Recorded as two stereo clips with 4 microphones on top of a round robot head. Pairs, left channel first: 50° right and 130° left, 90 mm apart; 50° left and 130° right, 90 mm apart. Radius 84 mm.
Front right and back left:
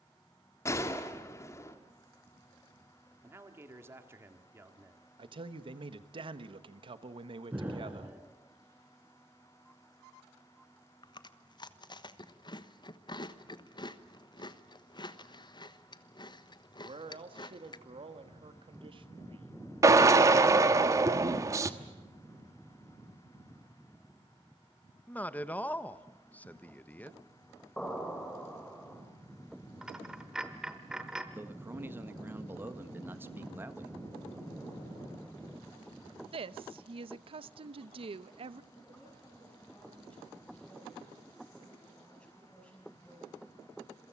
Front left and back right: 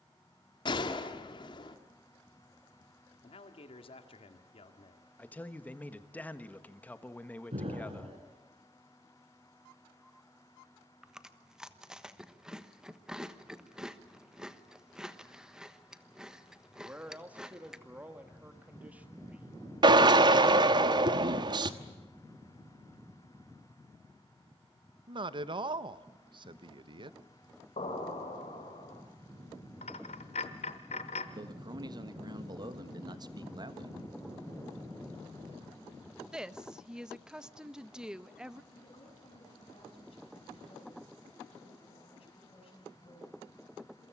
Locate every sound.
0.7 s a gunshot: 10° left, 1.6 m
3.2 s a man speaking: 65° left, 1.9 m
5.2 s a man speaking: 120° left, 1.4 m
7.5 s an explosion: 155° right, 3 m
11.0 s chewing: 50° right, 1.3 m
16.8 s a man speaking: 155° left, 1.6 m
19.8 s a drill: 175° right, 1.2 m
25.1 s a man speaking: 120° right, 1.1 m
27.8 s an explosion: 30° left, 3.5 m
29.8 s a dropped coin: 45° left, 0.9 m
31.4 s a man speaking: 165° right, 1.6 m
36.3 s a woman speaking: 145° left, 0.7 m
38.7 s a woman speaking: 30° left, 6 m